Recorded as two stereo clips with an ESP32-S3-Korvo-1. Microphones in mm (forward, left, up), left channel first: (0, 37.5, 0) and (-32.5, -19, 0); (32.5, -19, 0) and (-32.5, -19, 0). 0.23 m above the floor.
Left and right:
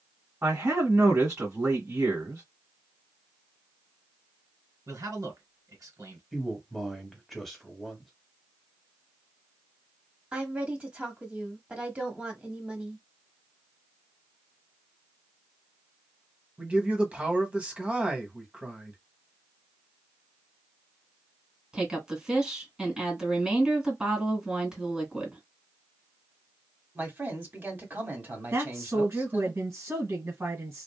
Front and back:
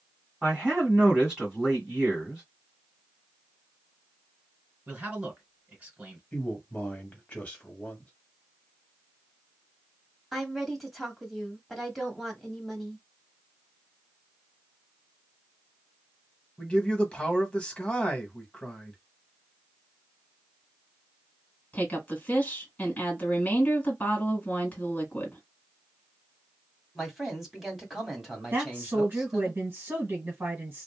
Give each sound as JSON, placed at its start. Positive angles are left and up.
{"t": 0.4, "sound": "a man speaking", "azimuth_deg": -100, "distance_m": 1.7}
{"t": 4.9, "sound": "a man speaking", "azimuth_deg": -115, "distance_m": 2.5}
{"t": 6.3, "sound": "a man speaking", "azimuth_deg": -25, "distance_m": 1.2}
{"t": 10.3, "sound": "a woman speaking", "azimuth_deg": -90, "distance_m": 1.3}
{"t": 16.6, "sound": "a man speaking", "azimuth_deg": -60, "distance_m": 1.2}
{"t": 21.7, "sound": "a woman speaking", "azimuth_deg": -55, "distance_m": 1.7}
{"t": 26.9, "sound": "a man speaking", "azimuth_deg": -95, "distance_m": 1.7}
{"t": 28.5, "sound": "a woman speaking", "azimuth_deg": -140, "distance_m": 1.7}